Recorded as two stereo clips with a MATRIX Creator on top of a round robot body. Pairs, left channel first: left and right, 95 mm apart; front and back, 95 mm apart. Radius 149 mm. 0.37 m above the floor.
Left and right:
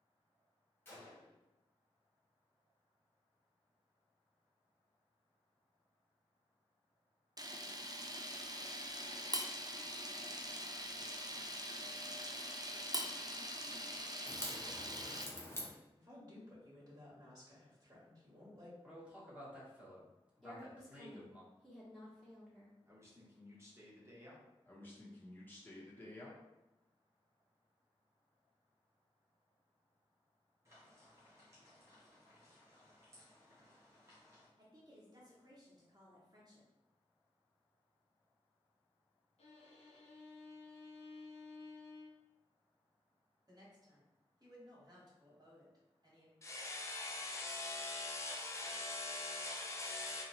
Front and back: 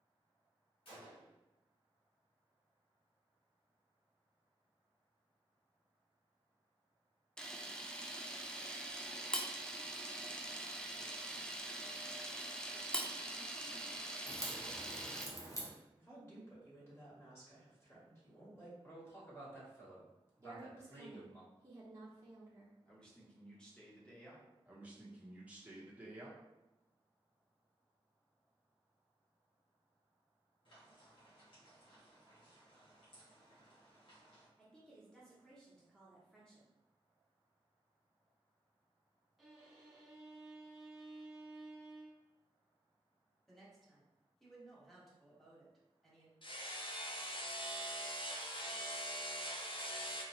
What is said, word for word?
If I do put you into that mask I have threatened, you won't like... I will talk about that fellow. About Eric that plague of mine. He had not failed her. I was thinking you'd stay the day out. I was thinking you'd stay the day out. I think it is desecration to call that friendship. The next time, he would know how to go about it, and he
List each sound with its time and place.
0.8 s a gunshot: 20° left, 1.7 m
7.4 s a camera shutter: 80° right, 0.6 m
14.3 s a crack: 35° left, 1.0 m
16.0 s a woman speaking: 50° right, 1.7 m
18.8 s a man speaking: 30° right, 1.6 m
20.4 s a woman speaking: 175° right, 1.1 m
22.9 s a man speaking: 75° right, 1.4 m
24.6 s a man speaking: 130° left, 1.1 m
30.6 s frying: 30° right, 1.7 m
34.6 s a woman speaking: 80° right, 1.0 m
39.4 s a violin: 90° left, 0.7 m
43.5 s a woman speaking: 85° right, 1.5 m
46.4 s hammering: 30° left, 0.6 m